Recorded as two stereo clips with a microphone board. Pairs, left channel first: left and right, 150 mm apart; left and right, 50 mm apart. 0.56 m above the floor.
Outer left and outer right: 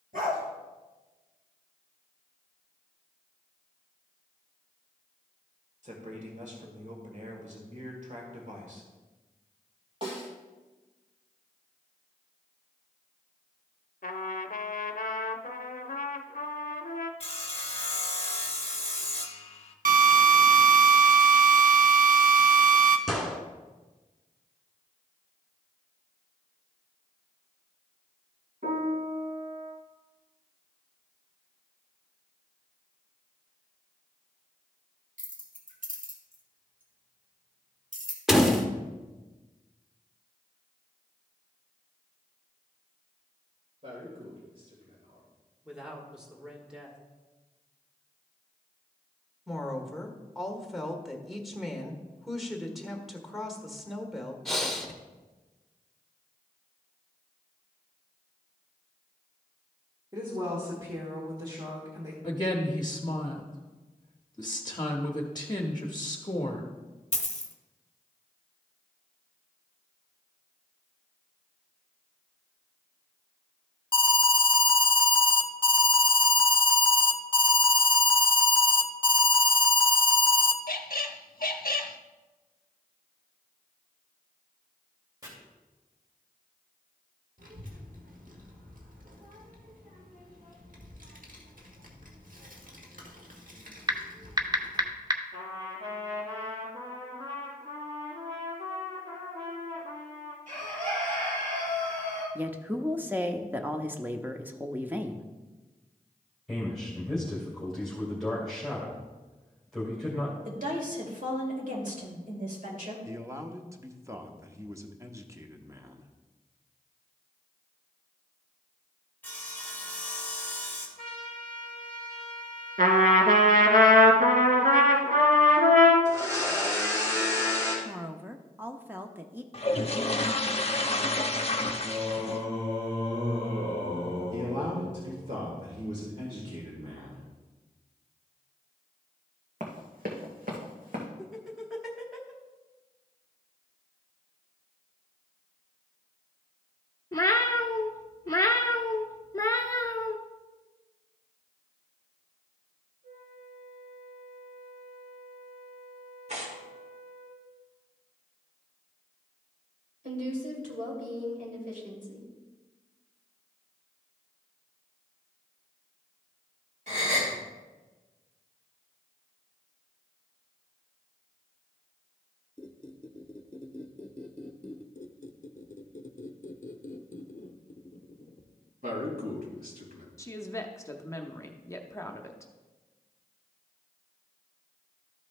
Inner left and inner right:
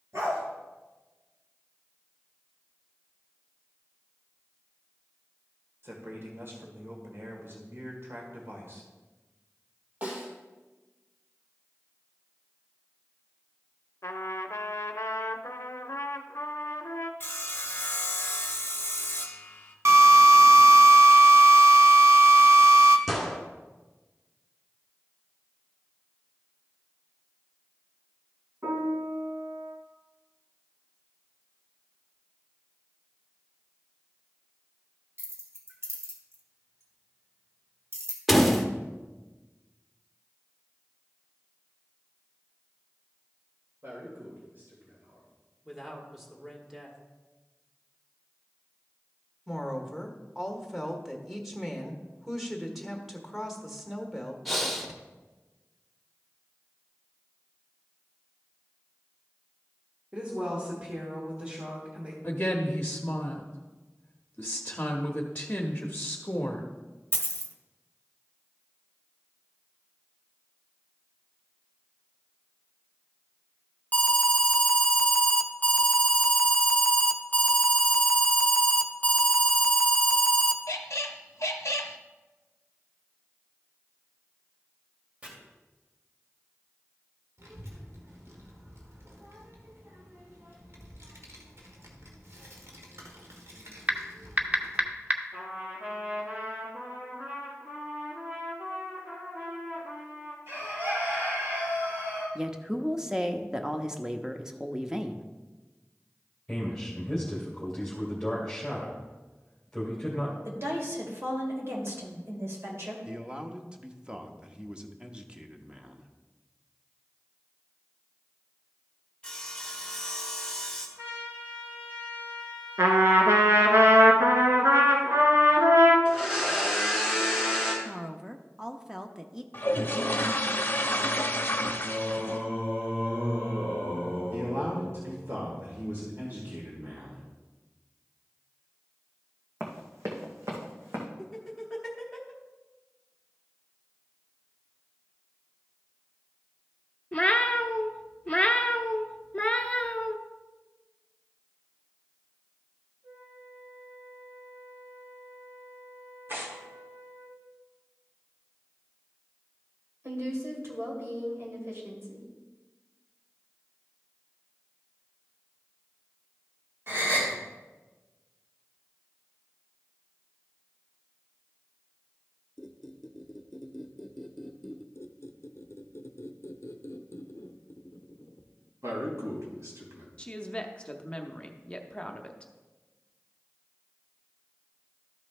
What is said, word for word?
Separating us from the open air was a mere track device. Very good, Mister Glenharm. Without was the Red Death. Moreover, all felt that each man who should attempt to cross the snow belt It is well, said Piero with a shrug, and they Again he smiled, this time with a tinge of scorn. Yet who will say that all his labor is wholly vain? Hamish and his difficulties were the dark shadow, though he could not... The dice had fallen against him in this venture. He allowed it to be thought that he was an educated man. Moreover, all felt that each... thought that he was an educated man. Conducive to well-being and efficiency. Very good, Mister Glenn. She is vexed at the memory, yet proud of it.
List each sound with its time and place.
0.1 s a dog barking: 75° right (ahead or behind), 4.5 m
5.8 s a man speaking: 55° right (ahead or behind), 1.5 m
10.0 s a snare drum: 35° right (ahead or behind), 3 m
14.0 s a trumpet: 70° left (ahead or behind), 0.6 m
17.2 s sawing: 45° left (ahead or behind), 0.8 m
19.9 s a drill: 65° right (ahead or behind), 0.7 m
23.1 s a gunshot: centre (ahead or behind), 1.5 m
28.6 s a piano: 65° right (ahead or behind), 3.5 m
35.2 s keys jangling: 60° right (ahead or behind), 1.4 m
38.3 s a door slam: centre (ahead or behind), 1.0 m
43.8 s a man speaking: 55° right (ahead or behind), 2.5 m
45.6 s a man speaking: 5° right (ahead or behind), 1.5 m
49.5 s a woman speaking: centre (ahead or behind), 1.4 m
54.5 s breathing: centre (ahead or behind), 0.9 m
60.1 s a woman speaking: 30° right (ahead or behind), 1.4 m
62.2 s a woman speaking: 30° left (ahead or behind), 0.9 m
67.1 s a dropped coin: 50° left (ahead or behind), 0.8 m
73.9 s an alarm: 30° left (ahead or behind), 0.6 m
80.7 s a squeak: 75° left (ahead or behind), 0.6 m
85.2 s chopping: 25° right (ahead or behind), 2.5 m
87.4 s a child speaking: 65° right (ahead or behind), 1.2 m
93.9 s typing on a keyboard: 25° right (ahead or behind), 0.7 m
95.3 s a trumpet: 35° right (ahead or behind), 3.5 m
100.5 s a bird: 55° right (ahead or behind), 4 m
102.3 s a woman speaking: 10° right (ahead or behind), 0.7 m
106.5 s a man speaking: centre (ahead or behind), 2 m
110.5 s a woman speaking: 65° right (ahead or behind), 2.5 m
113.0 s a man speaking: 20° right (ahead or behind), 0.7 m
119.2 s sawing: 15° left (ahead or behind), 1.3 m
121.0 s a trumpet: 65° right (ahead or behind), 3 m
122.8 s a trumpet: 70° right (ahead or behind), 1.2 m
126.0 s a blender: 20° right (ahead or behind), 3 m
127.8 s a woman speaking: 15° right (ahead or behind), 0.6 m
129.5 s a toilet flushing: 40° left (ahead or behind), 0.5 m
131.8 s singing: 55° right (ahead or behind), 3.5 m
134.3 s a man speaking: 55° right (ahead or behind), 1.8 m
139.6 s running footsteps: 60° right (ahead or behind), 1.9 m
141.2 s laughter: centre (ahead or behind), 1.1 m
147.1 s a cat meowing: 20° left (ahead or behind), 0.6 m
153.0 s a flute: 75° right (ahead or behind), 4 m
156.3 s tearing paper: 50° right (ahead or behind), 1.5 m
160.0 s a woman speaking: 60° right (ahead or behind), 2.5 m
166.9 s a gasp: 60° right (ahead or behind), 3 m
172.6 s a squeak: 5° left (ahead or behind), 0.8 m
174.9 s a squeak: 60° left (ahead or behind), 0.6 m
178.8 s a man speaking: 75° right (ahead or behind), 3 m
180.2 s a woman speaking: 20° left (ahead or behind), 0.7 m